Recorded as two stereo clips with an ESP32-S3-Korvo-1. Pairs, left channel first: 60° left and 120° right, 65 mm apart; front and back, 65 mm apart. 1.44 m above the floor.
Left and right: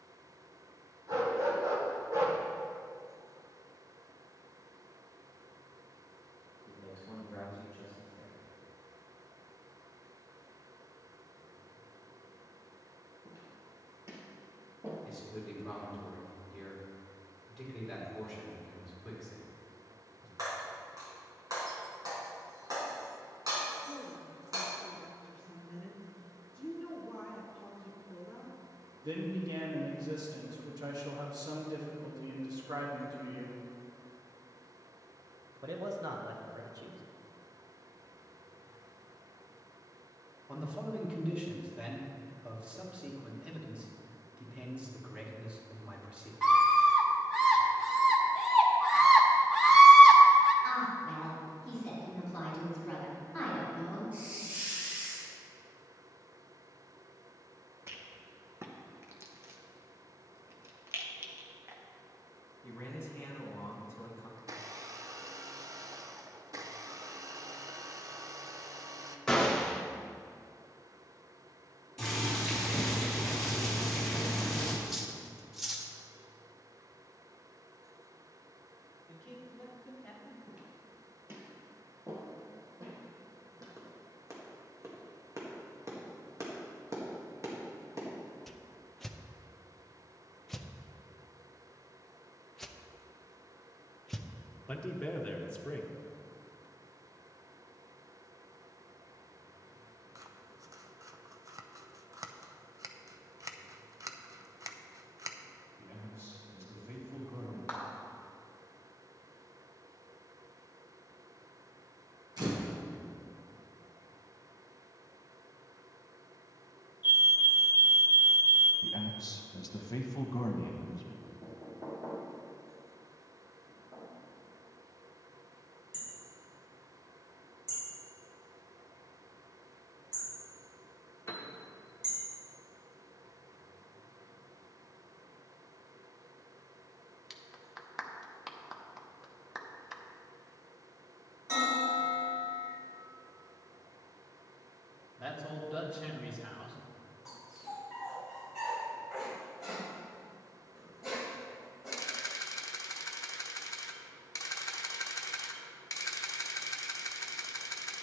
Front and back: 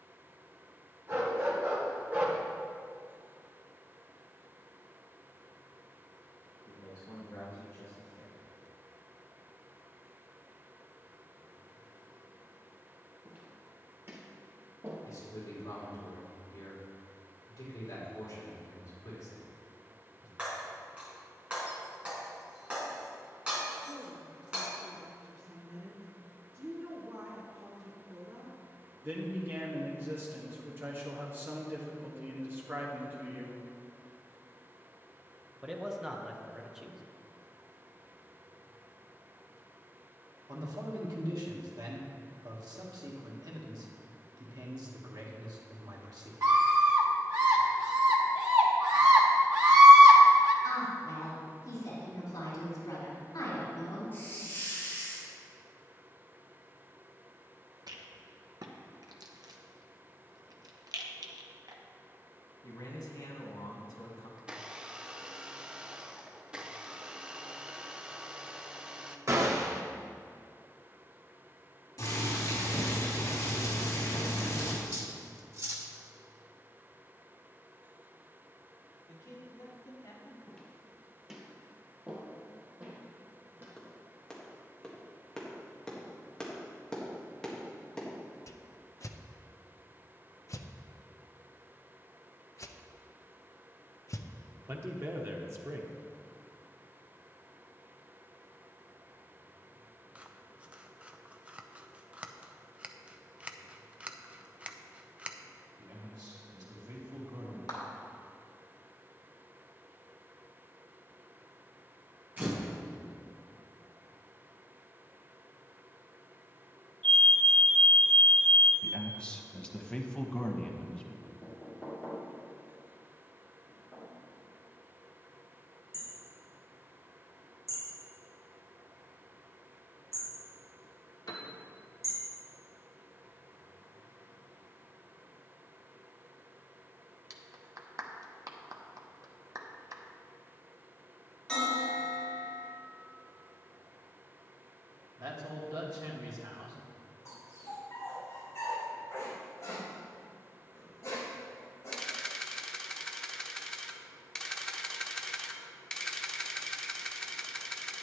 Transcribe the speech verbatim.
The next one grabs you just in front. It's completely promontory. Here, particularly that portion becomes quicksand. Hold on just for one hundred percent minute. Do you know why I called you Cola? Then began an existence which I shall have some difficulty in describing to you. But it was not left for her to choose. On the following conditions, then, of subsequent evidence, depends the correctness of my proceedings. Ah, well, he said he'd reply to his brother. I don't know. He ran his hand along until it caught. The kid left him at the door. Plenty bear there in spring. The axe is the faithful guardian. The axe as the faithful guardian whose That's old Dutch Henry's house.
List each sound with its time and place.
1.1 s a dog barking: 130° right, 3 m; by 2.4 s 125° right, 1.4 m
6.7 s a man speaking: 15° left, 1.9 m
13.2 s footsteps: 120° right, 2.5 m; by 14.9 s 165° right, 1.9 m
15.1 s a man speaking: 25° right, 3.5 m
20.4 s breaking glass: 110° right, 4 m
23.9 s a woman speaking: 135° left, 1.1 m
29.0 s a man speaking: 120° right, 1.8 m
35.6 s a man speaking: 95° right, 1.2 m
40.5 s a man speaking: 165° left, 1.6 m
46.4 s a scream: 155° left, 1.1 m
50.6 s a woman speaking: 20° right, 3.5 m
54.1 s a hiss: 55° right, 3.5 m
57.9 s a rattle: 170° right, 1.0 m
62.6 s a man speaking: 10° left, 2 m
64.4 s a blender: 105° right, 0.5 m
69.3 s a gunshot: 140° left, 1.0 m
72.0 s boiling: 25° right, 3 m
74.8 s cutlery clinking: 160° left, 1.1 m
79.1 s a man speaking: 10° right, 2 m
80.5 s footsteps: 70° right, 1.6 m; by 83.7 s 120° right, 3 m
83.8 s a clap: 80° right, 1.8 m
88.5 s a whoosh: 25° right, 0.5 m
94.7 s a man speaking: 135° left, 0.9 m
100.2 s scissors: 110° right, 0.5 m
105.8 s a man speaking: 160° right, 2.5 m
107.7 s a clap: 5° right, 2 m
112.4 s a camera shutter: 115° right, 1.5 m
117.0 s a fire alarm: 65° right, 1.9 m
118.8 s a man speaking: 75° left, 1.0 m
121.2 s knocking: 80° right, 3.5 m
125.9 s hammering: 40° right, 3 m
131.3 s a piano: 10° left, 1.2 m
137.3 s a clap: 155° left, 0.8 m
141.5 s a bell: 75° right, 4 m
145.2 s a man speaking: 165° left, 1.6 m
147.2 s a dog barking: 35° right, 3.5 m
151.9 s a camera shutter: 80° left, 0.7 m